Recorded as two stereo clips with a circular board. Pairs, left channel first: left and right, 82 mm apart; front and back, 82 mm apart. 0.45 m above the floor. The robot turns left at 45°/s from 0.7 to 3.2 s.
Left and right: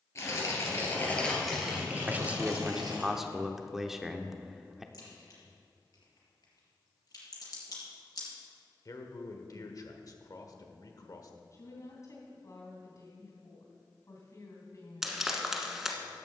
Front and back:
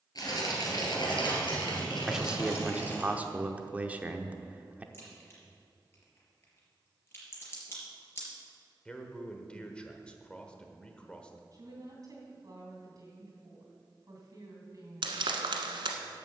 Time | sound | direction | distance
0.1 | tearing paper | 35° left | 3 m
2.1 | a man speaking | 115° right | 0.7 m
4.9 | a crack | 60° left | 3.5 m
8.8 | a man speaking | 75° left | 1.1 m
11.5 | a woman speaking | 140° left | 3 m
15.0 | frying | 175° right | 1.3 m